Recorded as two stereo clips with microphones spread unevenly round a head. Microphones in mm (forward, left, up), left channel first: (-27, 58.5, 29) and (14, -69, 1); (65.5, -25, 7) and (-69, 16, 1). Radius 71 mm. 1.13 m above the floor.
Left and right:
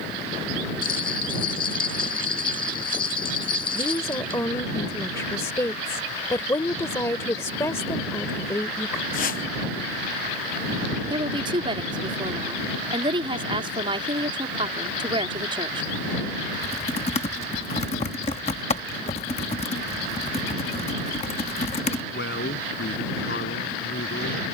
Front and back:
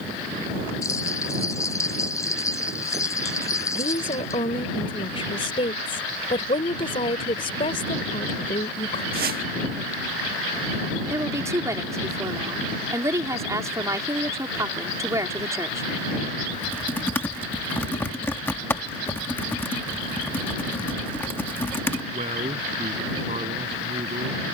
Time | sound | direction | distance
0.8 | a bell | 55° left | ?
3.8 | a woman speaking | 35° left | ?
9.1 | a whoosh | 135° left | ?
11.1 | a woman speaking | 125° right | ?
16.5 | typing on a keyboard | 60° left | ?
22.1 | a man speaking | 110° left | ?